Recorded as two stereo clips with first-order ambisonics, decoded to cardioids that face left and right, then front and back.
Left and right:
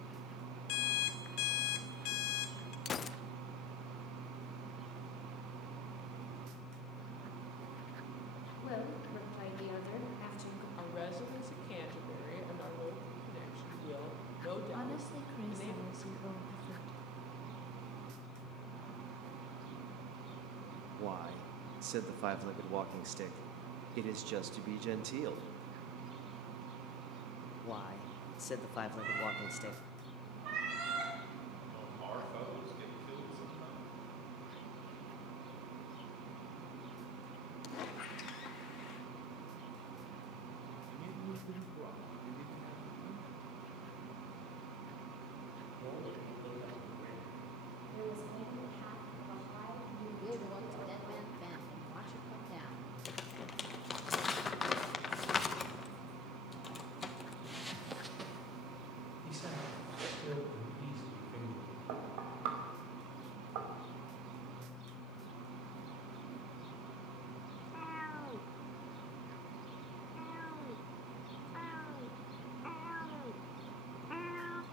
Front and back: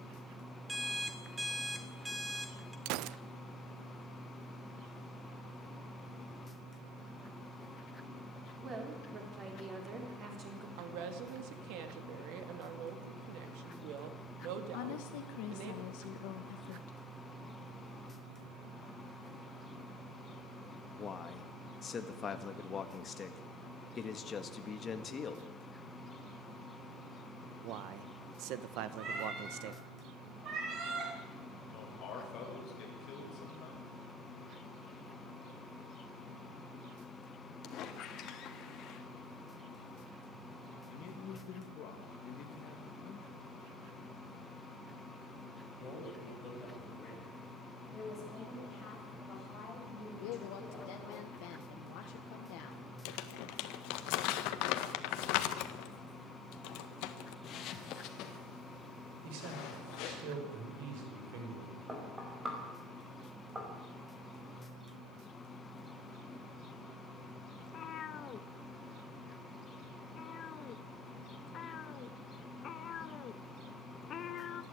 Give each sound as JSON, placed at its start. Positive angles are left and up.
{"t": 0.7, "sound": "an alarm clock", "azimuth_deg": 100, "distance_m": 1.9}
{"t": 2.9, "sound": "a gunshot", "azimuth_deg": 155, "distance_m": 0.5}
{"t": 8.6, "sound": "a woman speaking", "azimuth_deg": 120, "distance_m": 4.0}
{"t": 10.8, "sound": "a woman speaking", "azimuth_deg": 155, "distance_m": 2.5}
{"t": 14.7, "sound": "a woman speaking", "azimuth_deg": 5, "distance_m": 1.7}
{"t": 20.9, "sound": "a man speaking", "azimuth_deg": -65, "distance_m": 1.6}
{"t": 27.6, "sound": "a man speaking", "azimuth_deg": 150, "distance_m": 1.2}
{"t": 29.0, "sound": "a cat meowing", "azimuth_deg": -130, "distance_m": 5.5}
{"t": 31.7, "sound": "a man speaking", "azimuth_deg": -55, "distance_m": 7.5}
{"t": 37.6, "sound": "a squeak", "azimuth_deg": 45, "distance_m": 1.7}
{"t": 40.9, "sound": "a man speaking", "azimuth_deg": -45, "distance_m": 2.0}
{"t": 45.8, "sound": "a man speaking", "azimuth_deg": -70, "distance_m": 7.5}
{"t": 47.9, "sound": "a woman speaking", "azimuth_deg": -80, "distance_m": 8.0}
{"t": 50.2, "sound": "a woman speaking", "azimuth_deg": 0, "distance_m": 1.4}
{"t": 53.0, "sound": "crumpling", "azimuth_deg": 20, "distance_m": 1.4}
{"t": 57.4, "sound": "footsteps", "azimuth_deg": 10, "distance_m": 1.7}
{"t": 59.2, "sound": "a man speaking", "azimuth_deg": -165, "distance_m": 5.5}
{"t": 61.9, "sound": "knocking", "azimuth_deg": -100, "distance_m": 4.5}
{"t": 67.6, "sound": "a cat meowing", "azimuth_deg": 5, "distance_m": 0.7}